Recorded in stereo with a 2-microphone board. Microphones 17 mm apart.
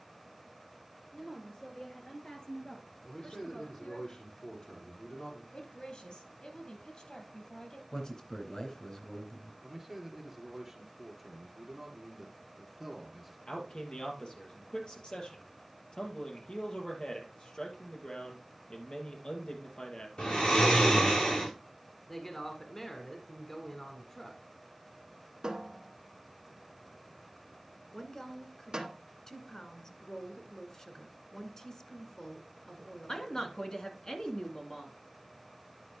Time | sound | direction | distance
1.1 | a woman speaking | 35° left (ahead or behind) | 3.5 m
3.0 | a man speaking | 45° left (ahead or behind) | 4.5 m
5.5 | a woman speaking | 60° left (ahead or behind) | 3.5 m
7.9 | a man speaking | 40° left (ahead or behind) | 2.5 m
9.6 | a man speaking | centre (ahead or behind) | 3 m
13.5 | a man speaking | 60° left (ahead or behind) | 3 m
20.2 | snoring | 85° left | 4.5 m
22.1 | a woman speaking | 20° left (ahead or behind) | 1.3 m
25.4 | a cupboard door | 45° right (ahead or behind) | 1.6 m
27.9 | a woman speaking | 35° left (ahead or behind) | 1.6 m
33.1 | a woman speaking | 45° left (ahead or behind) | 2.0 m